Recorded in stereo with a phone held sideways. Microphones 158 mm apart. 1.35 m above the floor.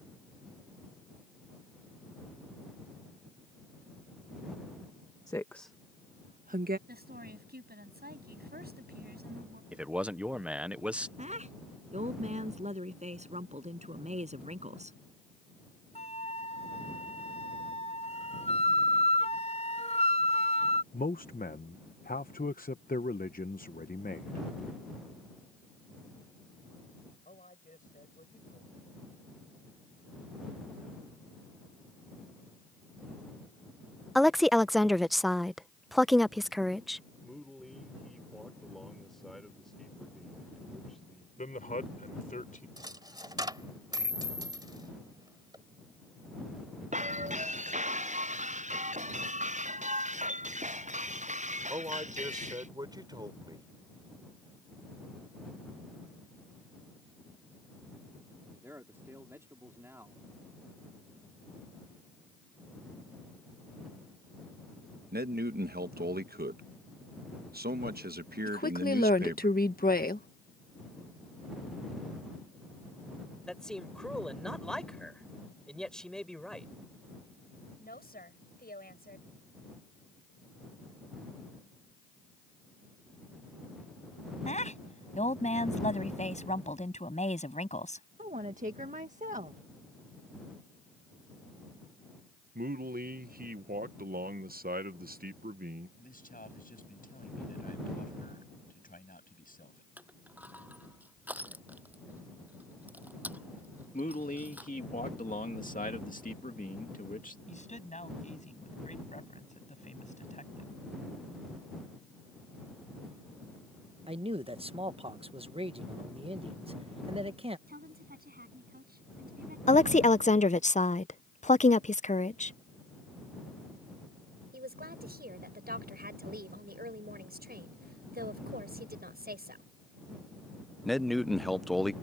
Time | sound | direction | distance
5.3 | a woman speaking | 25° left (ahead or behind) | ?
6.9 | a woman speaking | 85° right | ?
9.7 | a man speaking | 5° right (ahead or behind) | ?
11.2 | a woman speaking | 45° right (ahead or behind) | ?
15.9 | a flute | 45° left (ahead or behind) | ?
20.9 | a man speaking | 65° left (ahead or behind) | ?
27.2 | a man speaking | 55° left (ahead or behind) | ?
34.1 | a woman speaking | centre (ahead or behind) | ?
37.2 | a man speaking | centre (ahead or behind) | ?
41.4 | a man speaking | 60° left (ahead or behind) | ?
42.8 | a dropped coin | 25° right (ahead or behind) | ?
46.9 | breaking glass | 50° right (ahead or behind) | ?
51.7 | a man speaking | 25° right (ahead or behind) | ?
58.6 | a man speaking | 15° right (ahead or behind) | ?
65.1 | a man speaking | 80° right | ?
68.5 | a woman speaking | 70° left (ahead or behind) | ?
73.5 | a man speaking | 5° left (ahead or behind) | ?
77.8 | a woman speaking | 75° left (ahead or behind) | ?
84.5 | a woman speaking | 50° left (ahead or behind) | ?
88.2 | a woman speaking | 55° right (ahead or behind) | ?
92.5 | a man speaking | 70° right (ahead or behind) | ?
96.0 | a man speaking | 65° left (ahead or behind) | ?
100.0 | crushing | 10° right (ahead or behind) | ?
103.9 | a man speaking | 60° left (ahead or behind) | ?
107.5 | a man speaking | 50° left (ahead or behind) | ?
114.1 | a man speaking | 35° right (ahead or behind) | ?
117.7 | a woman speaking | 80° right | ?
119.7 | a woman speaking | 50° left (ahead or behind) | ?
124.5 | a woman speaking | 80° right | ?
130.8 | a man speaking | centre (ahead or behind) | ?